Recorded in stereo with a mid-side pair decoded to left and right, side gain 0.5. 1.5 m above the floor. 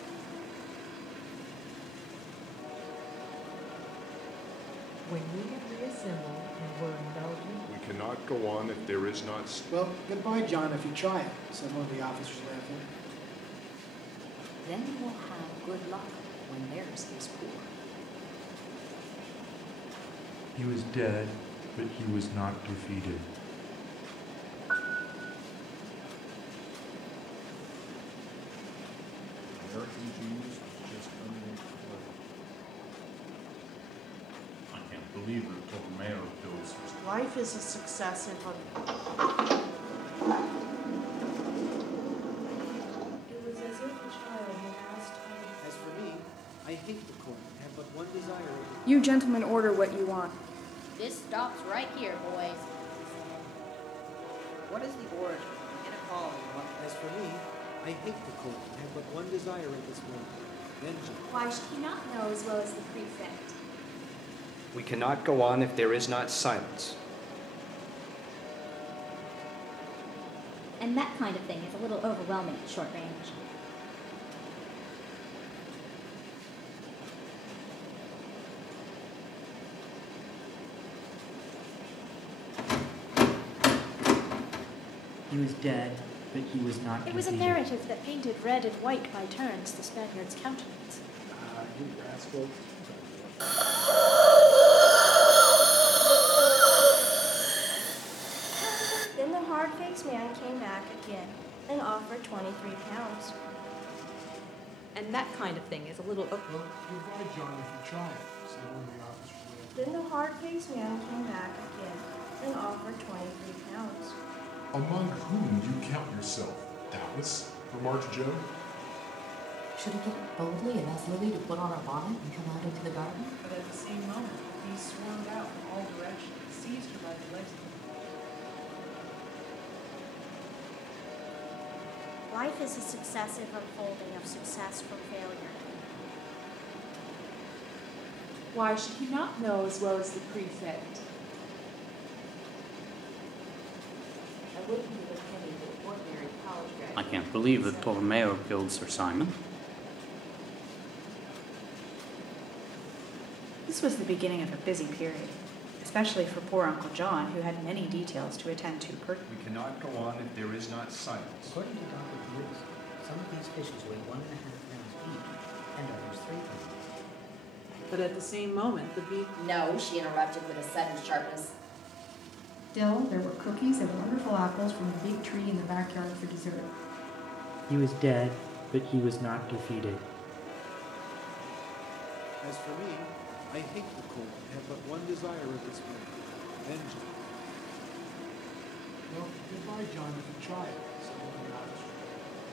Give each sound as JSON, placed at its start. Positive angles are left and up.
{"t": 5.1, "sound": "a woman speaking", "azimuth_deg": 0, "distance_m": 0.8}
{"t": 7.7, "sound": "a man speaking", "azimuth_deg": 10, "distance_m": 0.6}
{"t": 9.7, "sound": "a man speaking", "azimuth_deg": -55, "distance_m": 0.9}
{"t": 14.6, "sound": "a woman speaking", "azimuth_deg": -30, "distance_m": 0.9}
{"t": 20.6, "sound": "a man speaking", "azimuth_deg": 30, "distance_m": 0.8}
{"t": 24.7, "sound": "a piano", "azimuth_deg": -30, "distance_m": 0.8}
{"t": 29.5, "sound": "a man speaking", "azimuth_deg": -45, "distance_m": 1.2}
{"t": 34.7, "sound": "a man speaking", "azimuth_deg": -35, "distance_m": 1.3}
{"t": 37.0, "sound": "a woman speaking", "azimuth_deg": -50, "distance_m": 0.8}
{"t": 38.8, "sound": "a sliding door", "azimuth_deg": -50, "distance_m": 0.8}
{"t": 43.3, "sound": "a woman speaking", "azimuth_deg": -35, "distance_m": 1.3}
{"t": 45.6, "sound": "a man speaking", "azimuth_deg": 70, "distance_m": 0.7}
{"t": 48.9, "sound": "a woman speaking", "azimuth_deg": 15, "distance_m": 0.5}
{"t": 51.0, "sound": "a woman speaking", "azimuth_deg": 60, "distance_m": 0.6}
{"t": 54.7, "sound": "a man speaking", "azimuth_deg": -45, "distance_m": 0.9}
{"t": 56.8, "sound": "a man speaking", "azimuth_deg": 45, "distance_m": 0.6}
{"t": 61.3, "sound": "a woman speaking", "azimuth_deg": -55, "distance_m": 1.1}
{"t": 64.7, "sound": "a man speaking", "azimuth_deg": -5, "distance_m": 0.7}
{"t": 70.8, "sound": "a woman speaking", "azimuth_deg": -5, "distance_m": 0.5}
{"t": 82.6, "sound": "a rattle", "azimuth_deg": 50, "distance_m": 0.6}
{"t": 85.3, "sound": "a man speaking", "azimuth_deg": -15, "distance_m": 1.1}
{"t": 87.1, "sound": "a woman speaking", "azimuth_deg": 55, "distance_m": 0.7}
{"t": 91.3, "sound": "a man speaking", "azimuth_deg": -55, "distance_m": 0.5}
{"t": 93.4, "sound": "a hiss", "azimuth_deg": -25, "distance_m": 0.6}
{"t": 99.2, "sound": "a woman speaking", "azimuth_deg": 0, "distance_m": 0.8}
{"t": 105.0, "sound": "a woman speaking", "azimuth_deg": 15, "distance_m": 0.7}
{"t": 106.5, "sound": "a man speaking", "azimuth_deg": -30, "distance_m": 1.4}
{"t": 109.8, "sound": "a woman speaking", "azimuth_deg": -35, "distance_m": 1.3}
{"t": 114.7, "sound": "a man speaking", "azimuth_deg": 70, "distance_m": 1.1}
{"t": 119.8, "sound": "a woman speaking", "azimuth_deg": -45, "distance_m": 1.3}
{"t": 123.4, "sound": "a woman speaking", "azimuth_deg": -65, "distance_m": 1.3}
{"t": 132.3, "sound": "a woman speaking", "azimuth_deg": 65, "distance_m": 0.6}
{"t": 138.5, "sound": "a woman speaking", "azimuth_deg": -25, "distance_m": 0.7}
{"t": 144.5, "sound": "a woman speaking", "azimuth_deg": -50, "distance_m": 1.3}
{"t": 146.9, "sound": "a man speaking", "azimuth_deg": -30, "distance_m": 0.6}
{"t": 153.7, "sound": "a woman speaking", "azimuth_deg": -55, "distance_m": 0.9}
{"t": 159.3, "sound": "a man speaking", "azimuth_deg": -45, "distance_m": 1.4}
{"t": 161.4, "sound": "a man speaking", "azimuth_deg": 70, "distance_m": 1.0}
{"t": 167.9, "sound": "a woman speaking", "azimuth_deg": 35, "distance_m": 0.6}
{"t": 169.3, "sound": "a woman speaking", "azimuth_deg": -65, "distance_m": 1.1}
{"t": 172.7, "sound": "a woman speaking", "azimuth_deg": 70, "distance_m": 1.1}
{"t": 177.7, "sound": "a man speaking", "azimuth_deg": 5, "distance_m": 0.6}
{"t": 182.4, "sound": "a man speaking", "azimuth_deg": 55, "distance_m": 0.5}
{"t": 189.1, "sound": "a man speaking", "azimuth_deg": -45, "distance_m": 1.4}